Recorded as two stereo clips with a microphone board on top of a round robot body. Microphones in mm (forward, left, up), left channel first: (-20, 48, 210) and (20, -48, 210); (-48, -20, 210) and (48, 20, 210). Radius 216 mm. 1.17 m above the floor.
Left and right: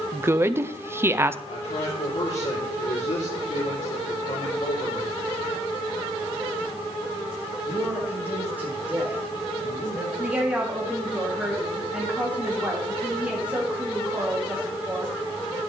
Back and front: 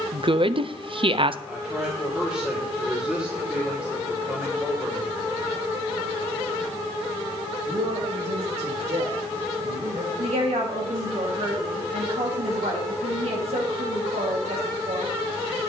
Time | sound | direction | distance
0.1 | a woman speaking | 5° right | 0.8 m
1.4 | a man speaking | 105° left | 3 m
7.7 | a man speaking | 5° left | 5 m
10.2 | a woman speaking | 10° left | 2.5 m